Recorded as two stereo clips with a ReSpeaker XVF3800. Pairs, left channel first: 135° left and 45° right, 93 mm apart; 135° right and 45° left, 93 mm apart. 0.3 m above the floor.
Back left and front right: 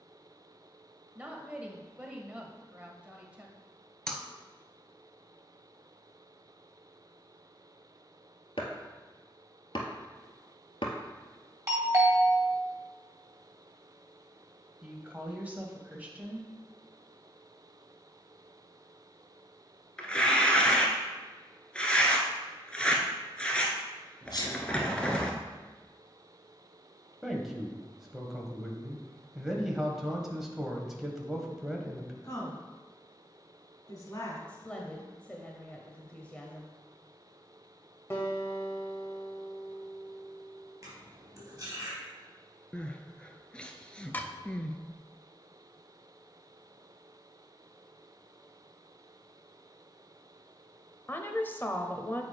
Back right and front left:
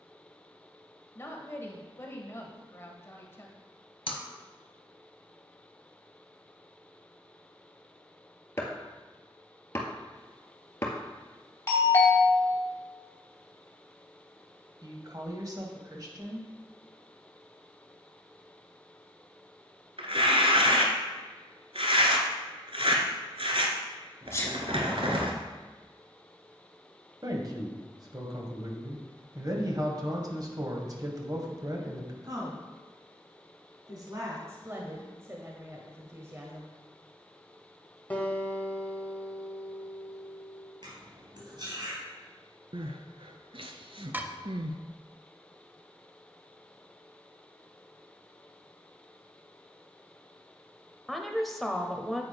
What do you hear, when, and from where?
1.1 s a woman speaking: 110° right, 1.4 m
4.1 s breaking glass: 145° right, 1.4 m
8.6 s chopping: 160° left, 1.7 m
11.7 s a doorbell: 90° right, 2 m
14.8 s a woman speaking: 20° left, 1.7 m
20.0 s tearing paper: 55° left, 1.3 m
24.3 s a sneeze: 170° left, 2 m
27.2 s a man speaking: 40° left, 1.5 m
32.2 s a woman speaking: 85° left, 3 m
34.5 s a woman speaking: 70° left, 1.0 m
38.1 s a guitar: 170° left, 1.7 m
40.8 s cutlery clinking: 10° left, 3.5 m
42.7 s crying: 55° left, 0.7 m
44.1 s dishes clattering: 85° left, 0.6 m
51.1 s a woman speaking: 135° left, 0.9 m